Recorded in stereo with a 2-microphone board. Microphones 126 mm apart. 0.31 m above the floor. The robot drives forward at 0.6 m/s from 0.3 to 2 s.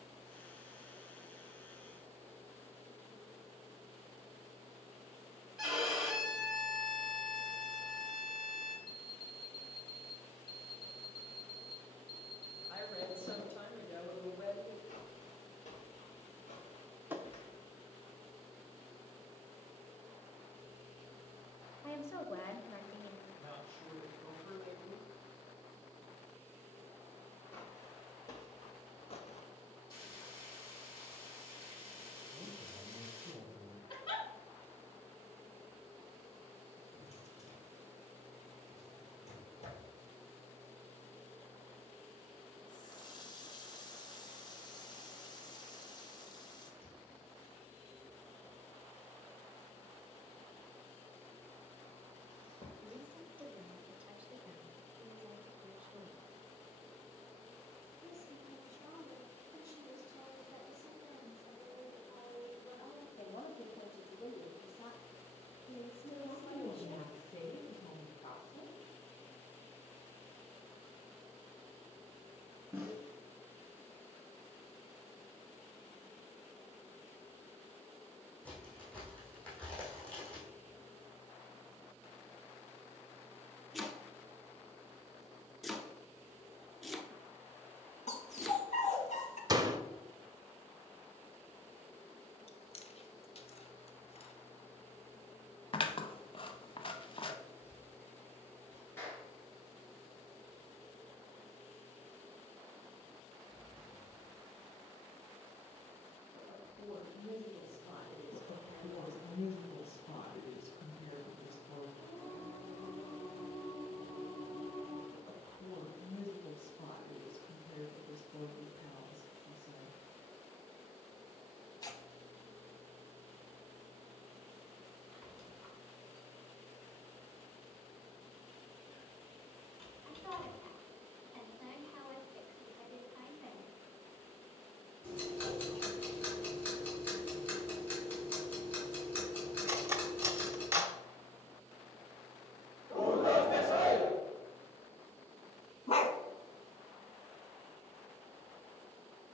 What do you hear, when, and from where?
5.6 s a violin: 5° right (ahead or behind), 2 m
8.9 s an alarm clock: 45° left (ahead or behind), 1.5 m
12.7 s a woman speaking: 15° left (ahead or behind), 1.7 m
14.9 s footsteps: 85° left, 2.5 m; by 18.1 s 40° left (ahead or behind), 3 m
17.1 s a thud: 15° right (ahead or behind), 0.7 m
21.8 s a woman speaking: 20° left (ahead or behind), 0.9 m
23.4 s a man speaking: 20° left (ahead or behind), 1.9 m
27.5 s footsteps: 20° left (ahead or behind), 1.8 m; by 29.5 s 70° left (ahead or behind), 0.7 m
29.9 s frying: 30° left (ahead or behind), 3.5 m
32.3 s a man speaking: 20° right (ahead or behind), 1.1 m
33.9 s a giggle: 40° left (ahead or behind), 1.6 m
36.9 s a drawer: 60° left (ahead or behind), 2.5 m
42.7 s a running tap: 35° left (ahead or behind), 1.0 m
46.8 s a squeak: 50° left (ahead or behind), 2.5 m
52.8 s a woman speaking: 10° right (ahead or behind), 1.0 m
58.0 s a woman speaking: 30° left (ahead or behind), 4 m
63.2 s a woman speaking: 50° left (ahead or behind), 1.9 m
66.0 s a woman speaking: 50° left (ahead or behind), 2 m
72.7 s a snare drum: 15° right (ahead or behind), 1.7 m
78.5 s a crack: 10° left (ahead or behind), 3 m
83.7 s chopping: centre (ahead or behind), 0.8 m
88.1 s a dog barking: 70° left (ahead or behind), 1.5 m
89.5 s a door slam: 30° right (ahead or behind), 0.6 m
92.5 s chewing: 55° left (ahead or behind), 0.7 m
95.7 s scissors: 45° left (ahead or behind), 0.7 m
97.6 s a cough: 15° right (ahead or behind), 1.4 m
99.0 s a clap: 15° left (ahead or behind), 3 m
103.5 s an explosion: 55° left (ahead or behind), 2.5 m
106.3 s a woman speaking: 15° left (ahead or behind), 4 m
108.3 s a woman speaking: 55° left (ahead or behind), 2.5 m
112.0 s singing: 40° left (ahead or behind), 2.5 m
115.1 s a woman speaking: 50° left (ahead or behind), 2 m
121.8 s tearing paper: 30° left (ahead or behind), 0.9 m
125.1 s a squeak: centre (ahead or behind), 2.0 m
130.1 s a woman speaking: 5° left (ahead or behind), 3 m
135.0 s ticking: 15° left (ahead or behind), 3.5 m
139.7 s cutlery clinking: 20° right (ahead or behind), 0.8 m
142.9 s a shout: 30° left (ahead or behind), 1.7 m
145.9 s a dog barking: 55° left (ahead or behind), 0.8 m